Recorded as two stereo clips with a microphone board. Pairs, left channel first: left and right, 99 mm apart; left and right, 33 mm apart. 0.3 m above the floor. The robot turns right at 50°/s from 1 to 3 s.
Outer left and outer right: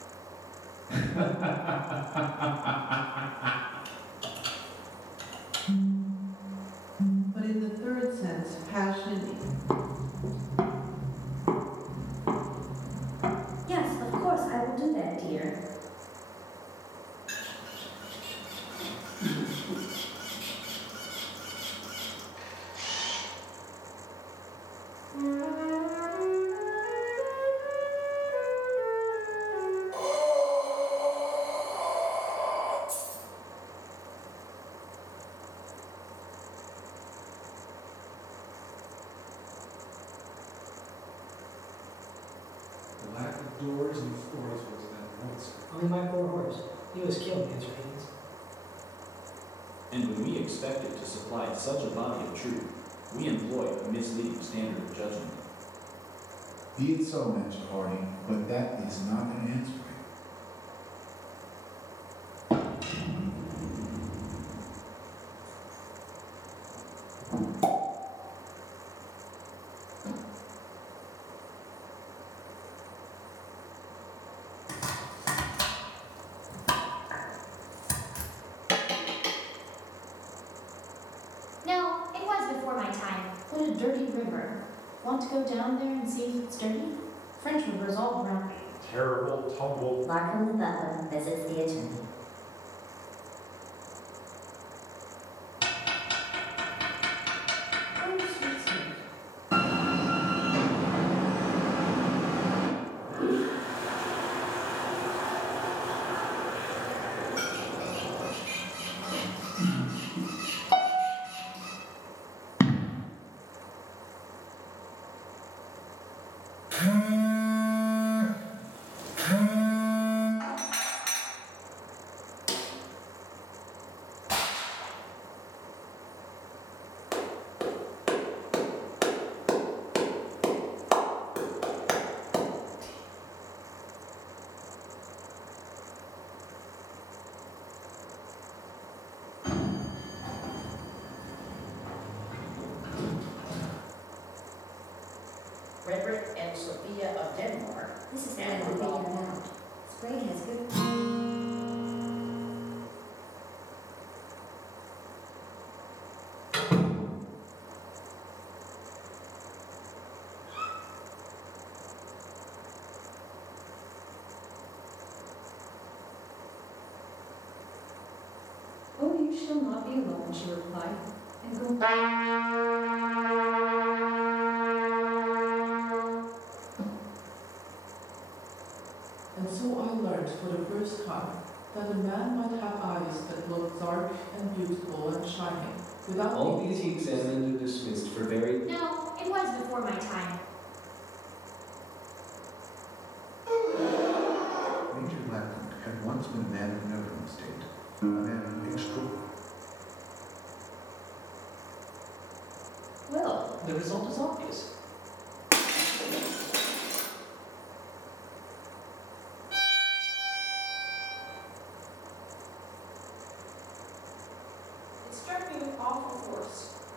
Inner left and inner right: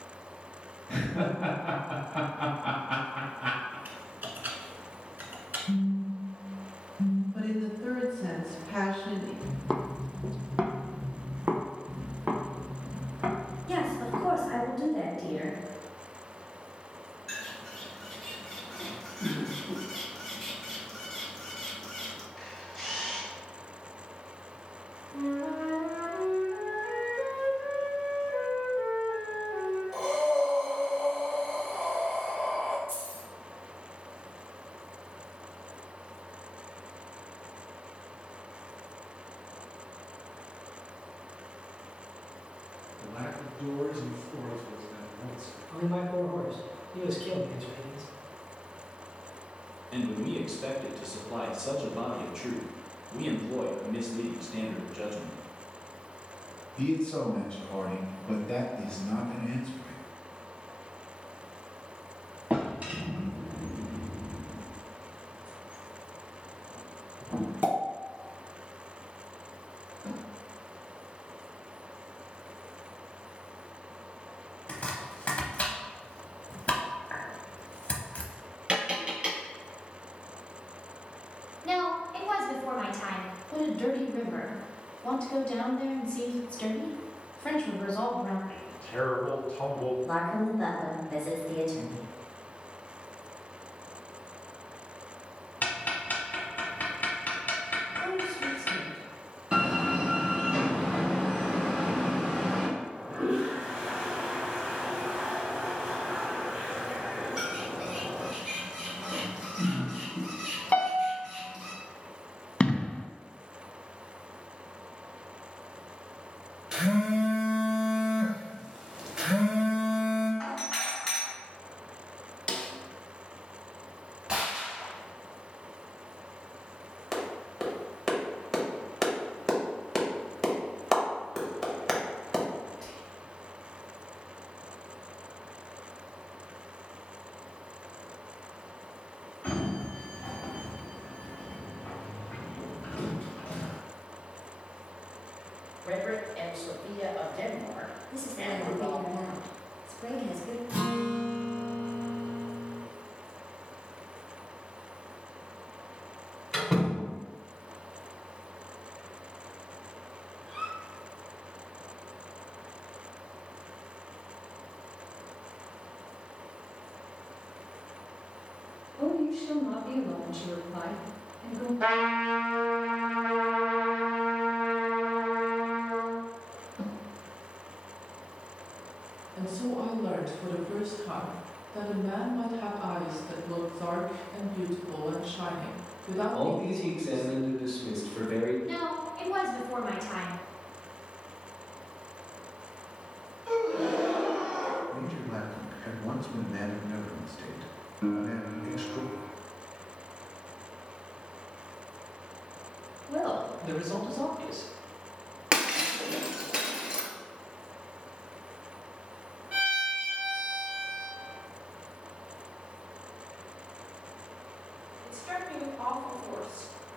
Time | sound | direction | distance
0.9 | laughter | 35° left (ahead or behind) | 1.8 m
3.9 | typing on a keyboard | 65° right (ahead or behind) | 0.6 m
5.7 | a phone buzzing | 35° left (ahead or behind) | 1.7 m
7.3 | a woman speaking | centre (ahead or behind) | 1.7 m
9.4 | footsteps | 30° left (ahead or behind) | 0.5 m
13.7 | a woman speaking | centre (ahead or behind) | 1.1 m
17.3 | a bird | centre (ahead or behind) | 1.3 m
22.4 | a camera shutter | 5° left (ahead or behind) | 1.2 m
25.1 | a flute | 20° right (ahead or behind) | 1.3 m
29.9 | breathing | 10° right (ahead or behind) | 1.2 m
32.9 | keys jangling | 70° right (ahead or behind) | 1.8 m
43.0 | a man speaking | 35° right (ahead or behind) | 2.0 m
45.7 | a man speaking | 20° right (ahead or behind) | 1.4 m
49.9 | a man speaking | 20° right (ahead or behind) | 1.0 m
56.8 | a man speaking | 30° left (ahead or behind) | 1.1 m
62.5 | a drawer | 50° right (ahead or behind) | 0.9 m
67.6 | a pop | 75° right (ahead or behind) | 1.3 m
70.0 | a snare drum | 35° right (ahead or behind) | 1.2 m
74.7 | chopping | 40° left (ahead or behind) | 0.7 m
78.7 | tapping | 30° right (ahead or behind) | 2.0 m
81.6 | a woman speaking | 5° left (ahead or behind) | 1.2 m
83.5 | a woman speaking | 35° left (ahead or behind) | 1.1 m
88.5 | a man speaking | 35° left (ahead or behind) | 1.7 m
90.0 | a woman speaking | 20° right (ahead or behind) | 1.5 m
95.6 | ticking | 60° left (ahead or behind) | 1.1 m
97.9 | a woman speaking | 15° right (ahead or behind) | 1.5 m
99.5 | a door slam | 30° right (ahead or behind) | 1.4 m
102.8 | a toilet flushing | 35° right (ahead or behind) | 1.1 m
107.4 | a bird | 25° right (ahead or behind) | 1.3 m
110.7 | a piano | 55° left (ahead or behind) | 0.5 m
112.6 | an explosion | 30° left (ahead or behind) | 0.5 m
116.7 | a phone buzzing | 20° right (ahead or behind) | 0.7 m
120.4 | a doorbell | 5° left (ahead or behind) | 1.9 m
122.5 | a snare drum | 35° left (ahead or behind) | 0.6 m
124.3 | a gunshot | 25° right (ahead or behind) | 1.4 m
127.1 | a clap | centre (ahead or behind) | 0.8 m
132.8 | whispering | centre (ahead or behind) | 1.3 m
139.4 | a sliding door | 40° left (ahead or behind) | 1.0 m
145.8 | a man speaking | 10° right (ahead or behind) | 1.3 m
148.1 | a woman speaking | 15° left (ahead or behind) | 0.9 m
150.7 | a guitar | 45° right (ahead or behind) | 1.9 m
156.5 | a door slam | 5° right (ahead or behind) | 1.8 m
160.5 | a squeak | 10° right (ahead or behind) | 0.8 m
169.0 | a woman speaking | 5° left (ahead or behind) | 0.9 m
171.8 | a trumpet | 45° right (ahead or behind) | 1.2 m
176.8 | a snare drum | 40° left (ahead or behind) | 0.7 m
179.4 | a woman speaking | 20° right (ahead or behind) | 1.2 m
186.3 | a man speaking | centre (ahead or behind) | 1.5 m
188.6 | a woman speaking | centre (ahead or behind) | 1.5 m
193.5 | a gasp | 30° right (ahead or behind) | 0.7 m
194.9 | a man speaking | centre (ahead or behind) | 0.9 m
198.0 | a piano | 40° right (ahead or behind) | 0.7 m
203.1 | a woman speaking | 35° right (ahead or behind) | 1.5 m
205.5 | breaking glass | 25° right (ahead or behind) | 0.6 m
209.5 | a violin | 50° right (ahead or behind) | 1.1 m
215.0 | a woman speaking | 45° right (ahead or behind) | 1.2 m